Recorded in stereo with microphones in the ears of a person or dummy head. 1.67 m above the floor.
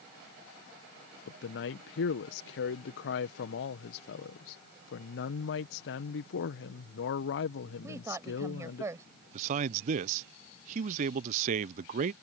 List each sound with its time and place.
1.3 s a man speaking: 65° left (ahead or behind)
7.8 s a woman speaking: 15° right (ahead or behind)
9.3 s a man speaking: 40° right (ahead or behind)